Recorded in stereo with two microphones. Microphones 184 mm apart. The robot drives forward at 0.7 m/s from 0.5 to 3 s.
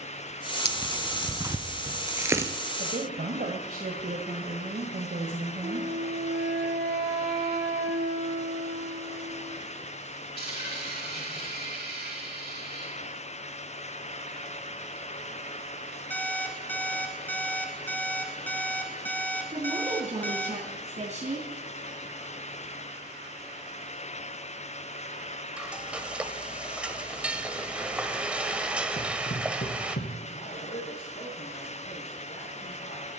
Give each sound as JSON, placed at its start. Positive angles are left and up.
{"t": 0.7, "sound": "tearing paper", "side_deg": -35, "distance_m": 0.8}
{"t": 2.8, "sound": "a woman speaking", "side_deg": -55, "distance_m": 2.0}
{"t": 5.6, "sound": "a flute", "side_deg": -60, "distance_m": 2.0}
{"t": 10.4, "sound": "a dropped coin", "side_deg": 60, "distance_m": 7.5}
{"t": 16.1, "sound": "an alarm clock", "side_deg": 10, "distance_m": 2.0}
{"t": 19.5, "sound": "a woman speaking", "side_deg": -40, "distance_m": 3.0}
{"t": 25.6, "sound": "frying", "side_deg": -5, "distance_m": 1.1}
{"t": 29.0, "sound": "running footsteps", "side_deg": 65, "distance_m": 4.0}
{"t": 30.3, "sound": "a man speaking", "side_deg": 55, "distance_m": 9.0}